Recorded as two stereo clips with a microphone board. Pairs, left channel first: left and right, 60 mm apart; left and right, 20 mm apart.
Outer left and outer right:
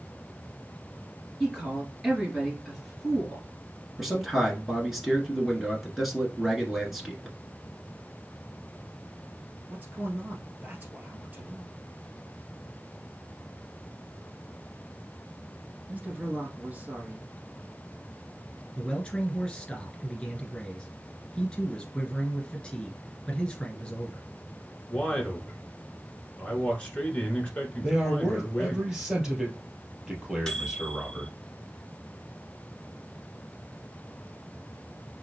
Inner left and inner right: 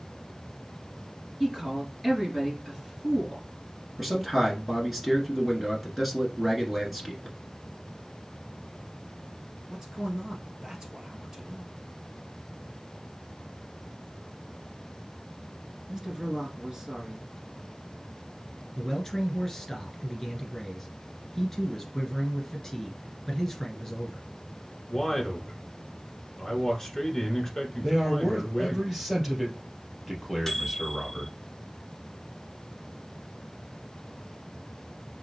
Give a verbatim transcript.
He called everybody a fool. For some time, Bobby stared through the window at the desolate, ragged landscape. What's going on? That's what I want to know. Mister Verloc was sorry. The well-trained horse stopped and began to graze. He too was quivering with fatigue, but his friend was older. Wide open. I walked straight in, expecting they to find her. They are worth every cent of it, declared Mister Robert.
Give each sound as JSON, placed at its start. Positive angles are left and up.
{"t": 1.4, "sound": "a woman speaking", "side_deg": 0, "distance_m": 2.0}
{"t": 4.0, "sound": "a man speaking", "side_deg": 0, "distance_m": 1.4}
{"t": 9.7, "sound": "a man speaking", "side_deg": -30, "distance_m": 1.8}
{"t": 15.9, "sound": "a man speaking", "side_deg": -25, "distance_m": 1.2}
{"t": 18.8, "sound": "a man speaking", "side_deg": 15, "distance_m": 1.9}
{"t": 24.9, "sound": "a man speaking", "side_deg": 20, "distance_m": 1.3}
{"t": 27.8, "sound": "a man speaking", "side_deg": -5, "distance_m": 2.5}
{"t": 30.5, "sound": "a microwave", "side_deg": 10, "distance_m": 1.1}